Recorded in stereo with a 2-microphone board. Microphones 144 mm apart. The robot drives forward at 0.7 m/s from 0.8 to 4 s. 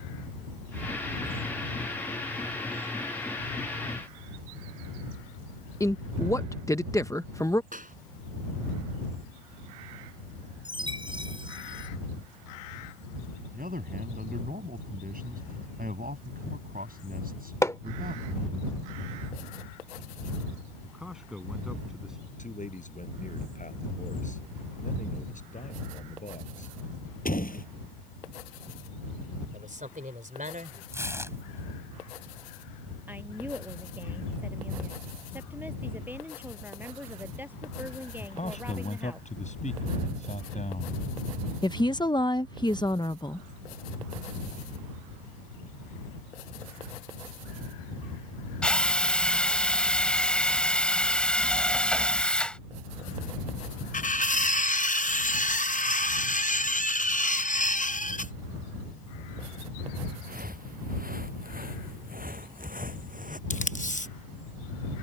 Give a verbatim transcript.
In what did it differ from ro- On the other hand, under normal conditions, I have often come across nests without them. Lukashka went up to the two ladies went near to pat the horse, and then they noticed diamond on the box. There was something in his manner. I knew it was a gang, said Amelia. Septimus, these abandoned children are members of a desperate burgling gang who are robbing the house. went up to the speaker and sat down. If he is alive, he is honorable.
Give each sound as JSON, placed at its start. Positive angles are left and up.
{"t": 5.8, "sound": "a man speaking", "side_deg": 20}
{"t": 7.7, "sound": "a clap", "side_deg": -70}
{"t": 10.7, "sound": "a chime", "side_deg": -35}
{"t": 13.5, "sound": "a man speaking", "side_deg": -85}
{"t": 17.6, "sound": "hammering", "side_deg": 20}
{"t": 20.8, "sound": "a man speaking", "side_deg": -5}
{"t": 22.3, "sound": "a man speaking", "side_deg": 60}
{"t": 27.2, "sound": "a door slam", "side_deg": 75}
{"t": 29.5, "sound": "a man speaking", "side_deg": -60}
{"t": 30.9, "sound": "tearing paper", "side_deg": -20}
{"t": 33.1, "sound": "a woman speaking", "side_deg": -10}
{"t": 38.2, "sound": "a man speaking", "side_deg": 55}
{"t": 41.6, "sound": "a woman speaking", "side_deg": 30}
{"t": 48.6, "sound": "a drill", "side_deg": 5}
{"t": 53.9, "sound": "cutlery clinking", "side_deg": 60}
{"t": 60.3, "sound": "footsteps", "side_deg": -80}
{"t": 63.5, "sound": "tape being pulled", "side_deg": 60}